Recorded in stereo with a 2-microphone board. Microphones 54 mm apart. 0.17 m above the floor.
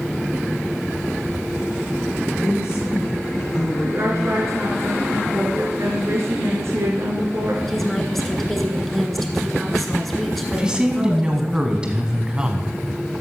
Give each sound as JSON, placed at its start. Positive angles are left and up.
{"t": 2.4, "sound": "a woman speaking", "side_deg": 40, "distance_m": 1.9}
{"t": 3.9, "sound": "a woman speaking", "side_deg": -55, "distance_m": 2.0}
{"t": 7.6, "sound": "a woman speaking", "side_deg": 5, "distance_m": 2.0}
{"t": 10.6, "sound": "a woman speaking", "side_deg": -15, "distance_m": 1.1}